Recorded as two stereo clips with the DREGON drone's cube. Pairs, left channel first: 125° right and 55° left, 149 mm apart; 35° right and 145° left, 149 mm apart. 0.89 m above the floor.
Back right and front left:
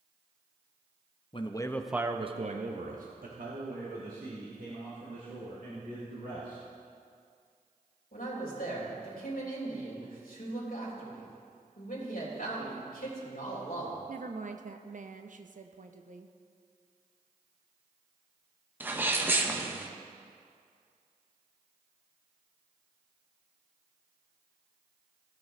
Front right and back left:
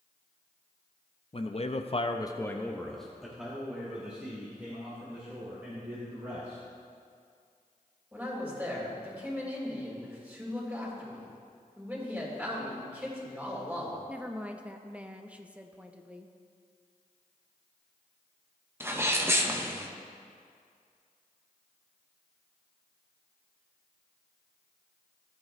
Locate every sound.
1.3 s a man speaking: 75° right, 0.8 m; by 6.6 s 70° left, 4 m
8.1 s a man speaking: 135° right, 3 m
14.1 s a woman speaking: 65° left, 0.7 m
18.8 s a sneeze: 105° left, 0.8 m